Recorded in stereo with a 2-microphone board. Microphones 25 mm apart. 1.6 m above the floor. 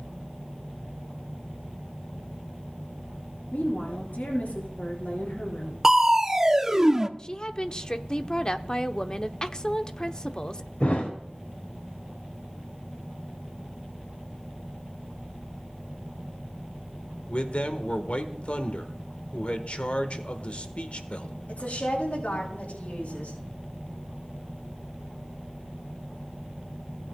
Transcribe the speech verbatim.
Meanwhile, dear Missus Bird lay in her room. She had been strictly brought up by a woman of excellent principles. With them were White Thunder, who had charge of the speech belt. It's a shed in the garden that he uses.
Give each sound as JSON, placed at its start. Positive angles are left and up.
{"t": 3.5, "sound": "a woman speaking", "side_deg": 85, "distance_m": 4.0}
{"t": 5.8, "sound": "crushing", "side_deg": -20, "distance_m": 0.5}
{"t": 7.2, "sound": "a woman speaking", "side_deg": 35, "distance_m": 0.7}
{"t": 10.8, "sound": "a thud", "side_deg": 70, "distance_m": 4.0}
{"t": 17.3, "sound": "a man speaking", "side_deg": 55, "distance_m": 1.2}
{"t": 21.5, "sound": "a woman speaking", "side_deg": 70, "distance_m": 5.0}